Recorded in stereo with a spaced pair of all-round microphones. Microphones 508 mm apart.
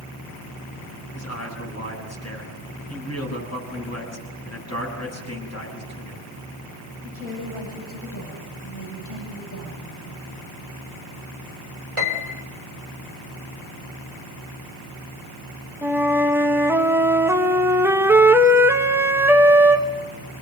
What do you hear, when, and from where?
1.1 s a man speaking: 30° left (ahead or behind), 7 m
7.0 s a woman speaking: 25° left (ahead or behind), 7.5 m
12.0 s a piano: 70° right (ahead or behind), 3.5 m
15.8 s a flute: 5° right (ahead or behind), 1.4 m